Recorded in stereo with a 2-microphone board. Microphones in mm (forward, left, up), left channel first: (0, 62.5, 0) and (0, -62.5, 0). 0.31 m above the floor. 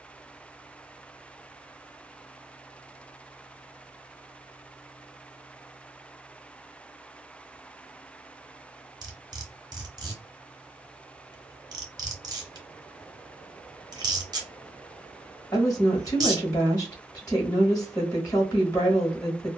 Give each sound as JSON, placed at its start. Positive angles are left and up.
{"t": 9.0, "sound": "cutlery clinking", "side_deg": -35, "distance_m": 0.8}
{"t": 15.5, "sound": "a woman speaking", "side_deg": 30, "distance_m": 1.1}